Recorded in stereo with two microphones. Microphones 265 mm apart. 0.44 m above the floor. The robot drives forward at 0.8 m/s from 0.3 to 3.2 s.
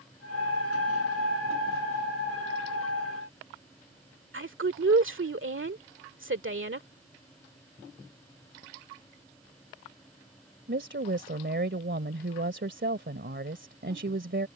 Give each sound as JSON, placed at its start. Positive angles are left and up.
{"t": 4.3, "sound": "a woman speaking", "side_deg": -45}
{"t": 10.7, "sound": "a woman speaking", "side_deg": -40}